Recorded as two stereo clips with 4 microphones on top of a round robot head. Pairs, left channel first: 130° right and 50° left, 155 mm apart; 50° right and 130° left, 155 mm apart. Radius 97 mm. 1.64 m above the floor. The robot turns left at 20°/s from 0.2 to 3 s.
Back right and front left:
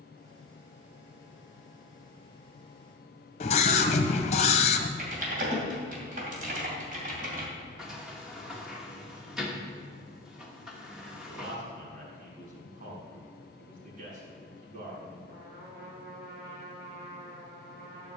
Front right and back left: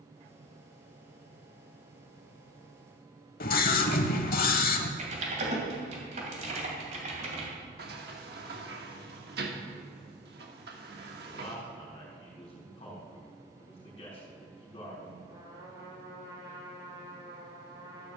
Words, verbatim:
Last time I had to use a pump, it was the guest, the garden.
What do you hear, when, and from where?
3.4 s a scream: 85° right, 1.4 m
5.0 s typing on a keyboard: 90° left, 2.5 m
7.8 s a sliding door: 135° left, 1.2 m
11.2 s a man speaking: 5° left, 4 m
15.3 s a trumpet: 65° left, 4.5 m